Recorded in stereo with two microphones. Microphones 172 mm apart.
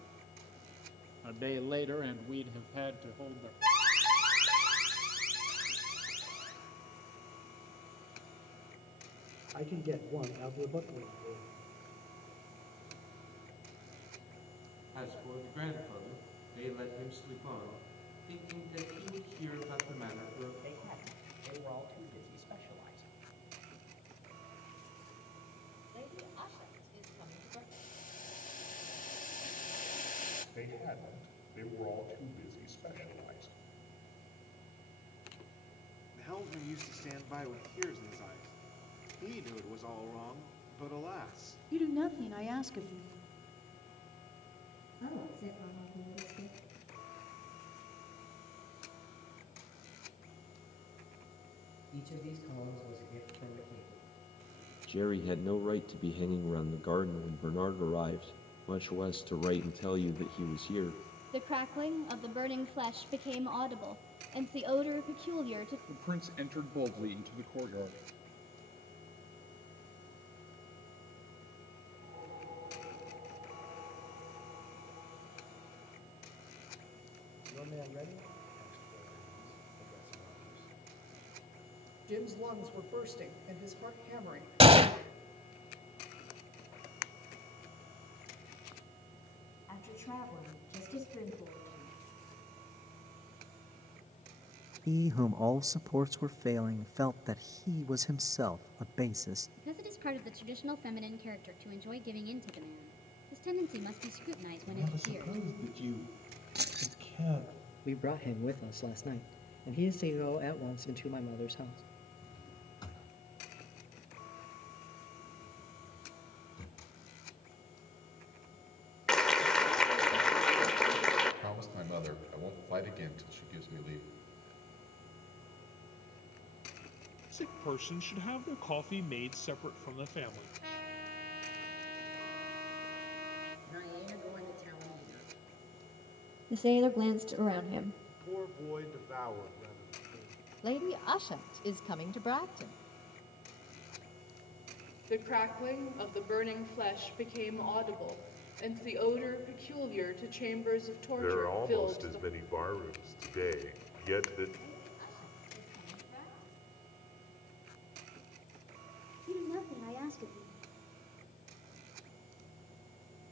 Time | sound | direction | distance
1.2 | a man speaking | 10° right (ahead or behind) | 0.8 m
3.6 | an alarm | 60° right (ahead or behind) | 5 m
9.5 | a man speaking | 40° right (ahead or behind) | 2.5 m
14.9 | a man speaking | 40° right (ahead or behind) | 8 m
20.6 | a man speaking | 80° right | 5.5 m
25.9 | a woman speaking | 35° right (ahead or behind) | 6 m
27.7 | boiling | 50° left (ahead or behind) | 1.4 m
30.6 | a man speaking | 80° left | 5.5 m
36.1 | a man speaking | centre (ahead or behind) | 3 m
41.7 | a woman speaking | 5° right (ahead or behind) | 2.5 m
45.0 | a woman speaking | 60° left (ahead or behind) | 9.5 m
51.9 | a man speaking | 50° left (ahead or behind) | 6 m
54.9 | a man speaking | 30° left (ahead or behind) | 1.0 m
61.3 | a woman speaking | 30° right (ahead or behind) | 1.4 m
65.9 | a man speaking | 65° right (ahead or behind) | 1.0 m
72.0 | a whoosh | 80° right | 7.5 m
77.4 | a man speaking | 10° right (ahead or behind) | 5.5 m
82.1 | a woman speaking | 65° right (ahead or behind) | 4.5 m
84.6 | a gunshot | 35° right (ahead or behind) | 0.9 m
89.7 | a woman speaking | 15° left (ahead or behind) | 7.5 m
94.9 | a man speaking | 20° right (ahead or behind) | 0.6 m
99.6 | a woman speaking | 60° right (ahead or behind) | 1.5 m
104.7 | a man speaking | 35° right (ahead or behind) | 4 m
106.5 | keys jangling | 75° right (ahead or behind) | 0.7 m
107.8 | a man speaking | 60° left (ahead or behind) | 1.2 m
112.2 | a drawer | 25° left (ahead or behind) | 4.5 m
119.1 | a clap | 5° left (ahead or behind) | 2 m
121.4 | a man speaking | 75° right (ahead or behind) | 4.5 m
127.3 | a man speaking | 45° left (ahead or behind) | 0.9 m
130.6 | a trumpet | 75° right (ahead or behind) | 2.0 m
133.7 | a woman speaking | 80° right | 10 m
136.5 | a woman speaking | 30° right (ahead or behind) | 1.8 m
138.1 | a man speaking | 10° right (ahead or behind) | 3.5 m
140.6 | a woman speaking | 30° left (ahead or behind) | 1.0 m
145.1 | a woman speaking | 60° left (ahead or behind) | 3.5 m
151.2 | a man speaking | 20° left (ahead or behind) | 1.9 m
154.6 | a woman speaking | 55° left (ahead or behind) | 6.5 m
159.3 | a woman speaking | 15° right (ahead or behind) | 3.5 m